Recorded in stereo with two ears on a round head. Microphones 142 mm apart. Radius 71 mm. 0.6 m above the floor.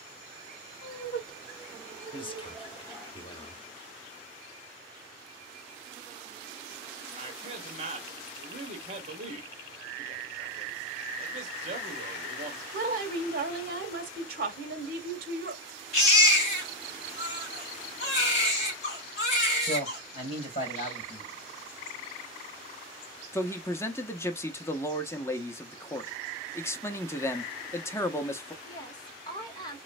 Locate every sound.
0.8 s laughter: 40° left (ahead or behind), 2.5 m; by 3.1 s 5° right (ahead or behind), 3 m
2.1 s a man speaking: 35° left (ahead or behind), 1.0 m
7.2 s a man speaking: 40° right (ahead or behind), 1.7 m
12.7 s a woman speaking: 60° right (ahead or behind), 1.5 m
15.9 s a baby crying: 45° left (ahead or behind), 2.5 m
19.6 s a man speaking: 35° left (ahead or behind), 3 m
23.3 s a man speaking: 20° left (ahead or behind), 0.6 m
28.6 s a woman speaking: 25° left (ahead or behind), 1.7 m